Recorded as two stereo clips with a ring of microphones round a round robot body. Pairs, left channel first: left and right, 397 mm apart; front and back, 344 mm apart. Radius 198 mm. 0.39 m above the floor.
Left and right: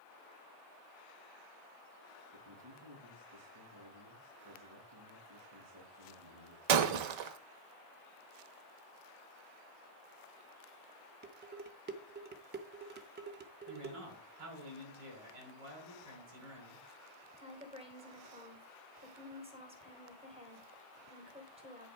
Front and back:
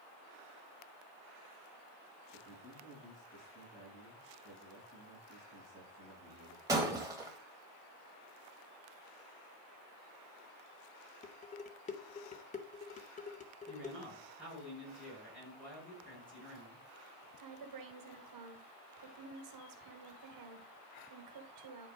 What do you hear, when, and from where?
2.3 s a man speaking: 55° right, 6 m
6.7 s breaking glass: 100° right, 0.7 m
11.2 s dishes clattering: 50° right, 0.6 m
13.7 s a man speaking: 95° right, 4.5 m
17.4 s a woman speaking: 165° right, 1.7 m